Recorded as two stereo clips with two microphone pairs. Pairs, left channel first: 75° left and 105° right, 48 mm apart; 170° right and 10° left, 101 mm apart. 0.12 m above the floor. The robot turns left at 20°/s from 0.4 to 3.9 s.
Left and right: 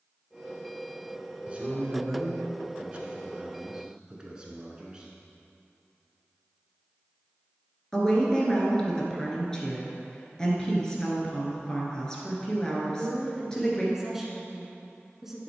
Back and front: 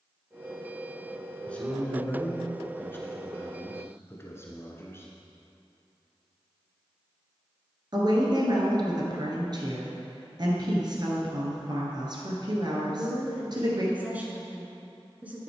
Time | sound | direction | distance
1.5 | a man speaking | 105° right | 1.3 m
7.9 | a woman speaking | 5° left | 1.7 m
12.9 | a woman speaking | 35° right | 1.2 m